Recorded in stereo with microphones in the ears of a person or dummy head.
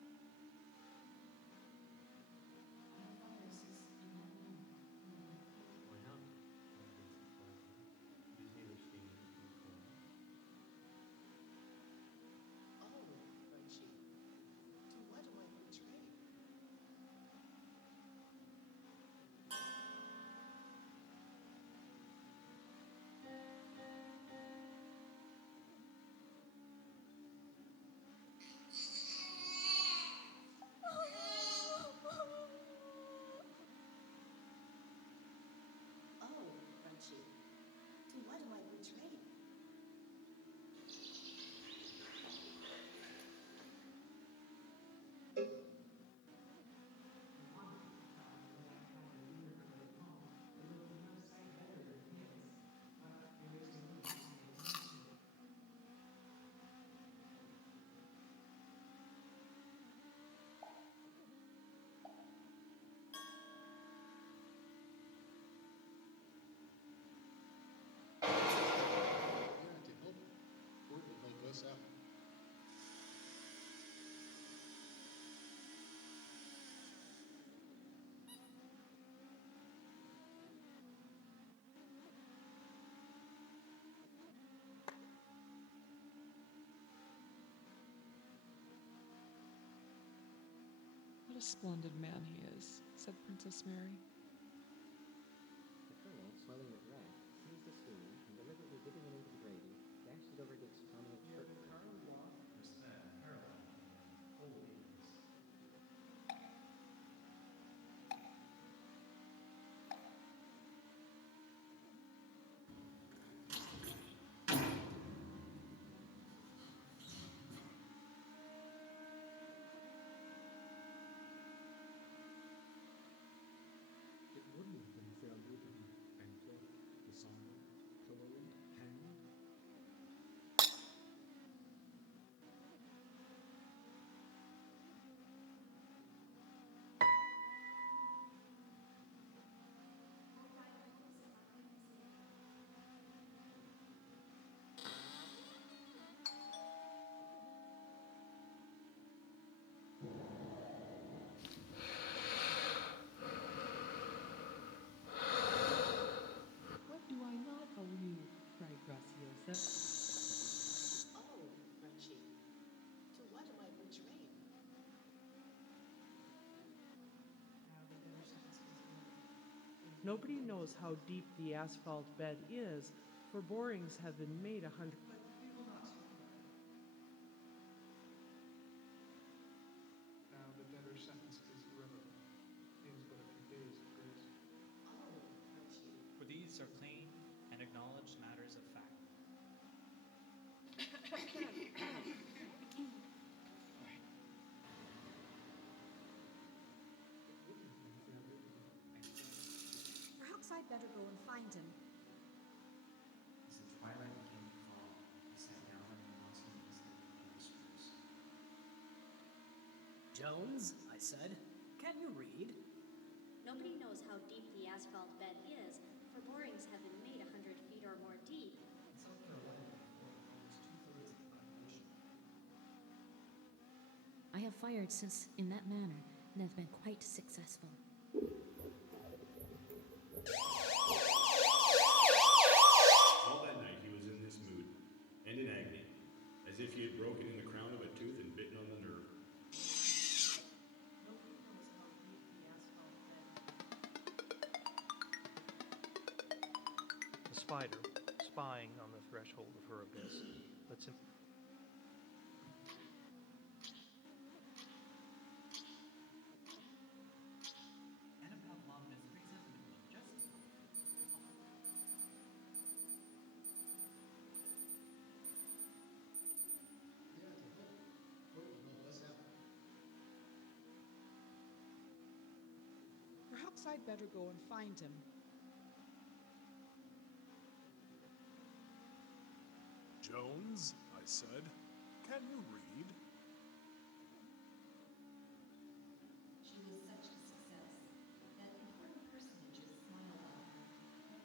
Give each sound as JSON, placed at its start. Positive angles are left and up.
{"t": 2.9, "sound": "a woman speaking", "side_deg": -25, "distance_m": 9.5}
{"t": 5.8, "sound": "a man speaking", "side_deg": 10, "distance_m": 3.5}
{"t": 12.8, "sound": "a woman speaking", "side_deg": 75, "distance_m": 2.5}
{"t": 19.5, "sound": "a bell", "side_deg": -30, "distance_m": 5.5}
{"t": 23.2, "sound": "a piano", "side_deg": -65, "distance_m": 8.0}
{"t": 28.4, "sound": "a baby crying", "side_deg": -60, "distance_m": 8.0}
{"t": 30.6, "sound": "crying", "side_deg": 25, "distance_m": 0.9}
{"t": 36.2, "sound": "a woman speaking", "side_deg": -50, "distance_m": 2.5}
{"t": 40.7, "sound": "a bird", "side_deg": -70, "distance_m": 7.0}
{"t": 45.4, "sound": "a cowbell", "side_deg": -50, "distance_m": 1.1}
{"t": 47.4, "sound": "a woman speaking", "side_deg": -25, "distance_m": 8.5}
{"t": 54.0, "sound": "chewing", "side_deg": 5, "distance_m": 3.0}
{"t": 60.6, "sound": "a pop", "side_deg": -5, "distance_m": 4.5}
{"t": 63.1, "sound": "a bell", "side_deg": 10, "distance_m": 3.5}
{"t": 68.2, "sound": "a drill", "side_deg": -20, "distance_m": 6.0}
{"t": 69.6, "sound": "a man speaking", "side_deg": 70, "distance_m": 2.5}
{"t": 72.6, "sound": "a blender", "side_deg": -75, "distance_m": 3.0}
{"t": 78.3, "sound": "a squeak", "side_deg": -10, "distance_m": 5.5}
{"t": 84.9, "sound": "a clap", "side_deg": 25, "distance_m": 0.9}
{"t": 91.3, "sound": "a woman speaking", "side_deg": 30, "distance_m": 0.5}
{"t": 95.9, "sound": "a man speaking", "side_deg": -10, "distance_m": 1.1}
{"t": 101.2, "sound": "a man speaking", "side_deg": -55, "distance_m": 2.0}
{"t": 102.5, "sound": "a man speaking", "side_deg": -55, "distance_m": 6.5}
{"t": 106.3, "sound": "a pop", "side_deg": 70, "distance_m": 2.5}
{"t": 112.7, "sound": "a door slam", "side_deg": -80, "distance_m": 8.5}
{"t": 118.2, "sound": "a flute", "side_deg": -60, "distance_m": 5.0}
{"t": 124.3, "sound": "a man speaking", "side_deg": 65, "distance_m": 1.2}
{"t": 130.6, "sound": "breaking glass", "side_deg": -15, "distance_m": 0.5}
{"t": 137.0, "sound": "a piano", "side_deg": -45, "distance_m": 0.6}
{"t": 140.3, "sound": "a woman speaking", "side_deg": -85, "distance_m": 9.5}
{"t": 144.8, "sound": "a cupboard door", "side_deg": 55, "distance_m": 1.4}
{"t": 146.2, "sound": "a doorbell", "side_deg": 35, "distance_m": 1.9}
{"t": 150.0, "sound": "an explosion", "side_deg": -35, "distance_m": 9.0}
{"t": 151.4, "sound": "breathing", "side_deg": 55, "distance_m": 1.0}
{"t": 156.9, "sound": "a woman speaking", "side_deg": 5, "distance_m": 1.1}
{"t": 159.5, "sound": "boiling", "side_deg": 25, "distance_m": 1.2}
{"t": 161.1, "sound": "a woman speaking", "side_deg": 0, "distance_m": 4.0}
{"t": 167.7, "sound": "a man speaking", "side_deg": -80, "distance_m": 4.5}
{"t": 170.0, "sound": "a woman speaking", "side_deg": 0, "distance_m": 0.6}
{"t": 175.1, "sound": "a woman speaking", "side_deg": -55, "distance_m": 9.5}
{"t": 180.3, "sound": "a man speaking", "side_deg": 0, "distance_m": 3.5}
{"t": 184.8, "sound": "a woman speaking", "side_deg": -80, "distance_m": 8.0}
{"t": 186.2, "sound": "a man speaking", "side_deg": -60, "distance_m": 1.4}
{"t": 190.7, "sound": "throat clearing", "side_deg": 0, "distance_m": 1.2}
{"t": 194.6, "sound": "an explosion", "side_deg": -15, "distance_m": 5.0}
{"t": 197.3, "sound": "a man speaking", "side_deg": -55, "distance_m": 3.0}
{"t": 198.9, "sound": "a running tap", "side_deg": -80, "distance_m": 2.5}
{"t": 200.2, "sound": "a woman speaking", "side_deg": -70, "distance_m": 1.0}
{"t": 203.5, "sound": "a man speaking", "side_deg": -80, "distance_m": 6.0}
{"t": 210.1, "sound": "a man speaking", "side_deg": -60, "distance_m": 1.1}
{"t": 213.4, "sound": "a woman speaking", "side_deg": 65, "distance_m": 3.5}
{"t": 218.9, "sound": "a man speaking", "side_deg": -75, "distance_m": 5.0}
{"t": 224.3, "sound": "a woman speaking", "side_deg": -50, "distance_m": 0.6}
{"t": 228.1, "sound": "scissors", "side_deg": -30, "distance_m": 1.1}
{"t": 230.3, "sound": "a siren", "side_deg": 60, "distance_m": 2.5}
{"t": 233.2, "sound": "a man speaking", "side_deg": -50, "distance_m": 3.0}
{"t": 239.5, "sound": "a zipper", "side_deg": 40, "distance_m": 0.7}
{"t": 241.0, "sound": "a woman speaking", "side_deg": -65, "distance_m": 7.0}
{"t": 243.4, "sound": "a ringtone", "side_deg": 65, "distance_m": 0.7}
{"t": 247.3, "sound": "a man speaking", "side_deg": -10, "distance_m": 0.5}
{"t": 249.9, "sound": "a cough", "side_deg": -35, "distance_m": 6.0}
{"t": 252.4, "sound": "ticking", "side_deg": -60, "distance_m": 4.0}
{"t": 258.2, "sound": "a man speaking", "side_deg": -25, "distance_m": 6.0}
{"t": 260.2, "sound": "an alarm", "side_deg": -45, "distance_m": 2.5}
{"t": 267.1, "sound": "a man speaking", "side_deg": -80, "distance_m": 9.0}
{"t": 273.3, "sound": "a woman speaking", "side_deg": 45, "distance_m": 0.6}
{"t": 280.0, "sound": "a man speaking", "side_deg": 75, "distance_m": 0.7}
{"t": 286.4, "sound": "a woman speaking", "side_deg": -40, "distance_m": 8.0}